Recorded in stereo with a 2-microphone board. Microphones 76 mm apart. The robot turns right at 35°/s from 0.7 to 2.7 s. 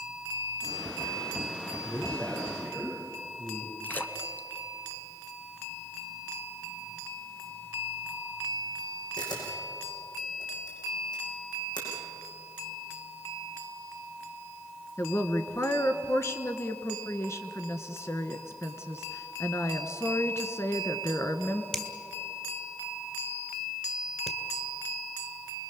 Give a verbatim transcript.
It will require a portion of the appropriation for necessary expenses, and I am sorry to say that there are mem-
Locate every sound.
1.8 s a man speaking: 5° left, 8.5 m; by 3.7 s 35° left, 8.5 m
3.8 s a splash: 25° left (ahead or behind), 1.1 m
9.2 s a camera shutter: 80° left, 8 m
15.0 s a woman speaking: 40° left (ahead or behind), 1.4 m
21.7 s a finger snap: 5° left (ahead or behind), 1.8 m